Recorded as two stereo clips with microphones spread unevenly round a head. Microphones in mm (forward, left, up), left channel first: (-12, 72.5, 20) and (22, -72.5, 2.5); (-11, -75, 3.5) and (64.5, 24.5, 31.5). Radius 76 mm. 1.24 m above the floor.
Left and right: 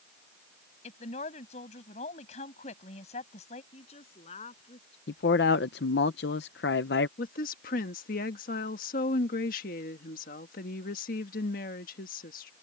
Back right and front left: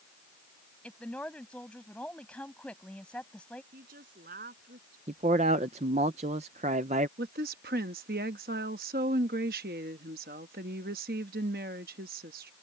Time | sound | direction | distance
0.8 | a woman speaking | 150° left | ?
3.7 | a woman speaking | 55° left | ?
5.1 | a man speaking | 100° left | ?
7.2 | a woman speaking | 75° left | ?